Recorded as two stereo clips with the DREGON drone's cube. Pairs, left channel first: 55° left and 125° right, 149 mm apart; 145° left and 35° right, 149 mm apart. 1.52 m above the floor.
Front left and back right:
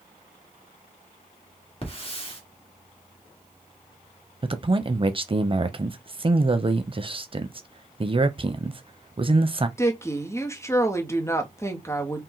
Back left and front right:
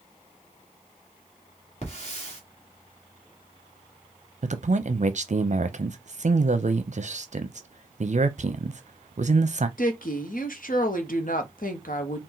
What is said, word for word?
But the point in which the Americans singularly distanced the Europeans was in the science. Dickie, you surely do not think I would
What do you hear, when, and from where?
1.8 s a hiss: 105° left, 1.7 m
4.4 s a man speaking: 70° right, 0.7 m
9.8 s a woman speaking: 125° left, 1.0 m